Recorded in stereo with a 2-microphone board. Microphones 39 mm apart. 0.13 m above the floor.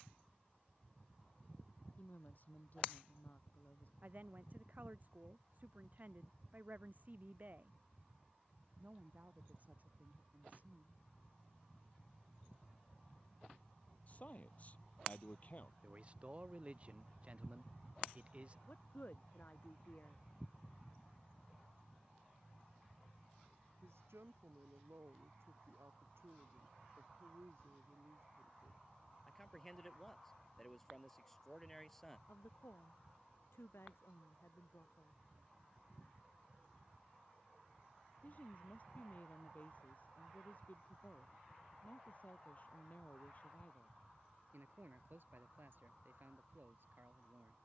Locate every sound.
2.0 s a woman speaking: 45° left (ahead or behind)
4.0 s a woman speaking: 45° right (ahead or behind)
8.8 s a woman speaking: 40° right (ahead or behind)
14.1 s a man speaking: 35° left (ahead or behind)
15.8 s a man speaking: 30° right (ahead or behind)
18.7 s a woman speaking: 45° left (ahead or behind)
23.8 s a woman speaking: 80° right
29.3 s a man speaking: 10° left (ahead or behind)
32.3 s a woman speaking: 80° left
38.2 s a woman speaking: 40° left (ahead or behind)
44.5 s a man speaking: 55° right (ahead or behind)